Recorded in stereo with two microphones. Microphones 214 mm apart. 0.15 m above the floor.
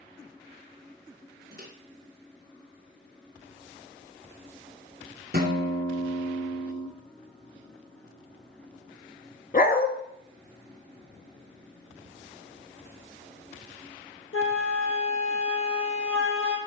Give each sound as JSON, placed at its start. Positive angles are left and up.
{"t": 1.5, "sound": "a microwave", "side_deg": -50, "distance_m": 1.7}
{"t": 5.3, "sound": "a guitar", "side_deg": -50, "distance_m": 1.7}
{"t": 9.5, "sound": "a dog barking", "side_deg": 45, "distance_m": 1.0}
{"t": 14.3, "sound": "a flute", "side_deg": 75, "distance_m": 1.5}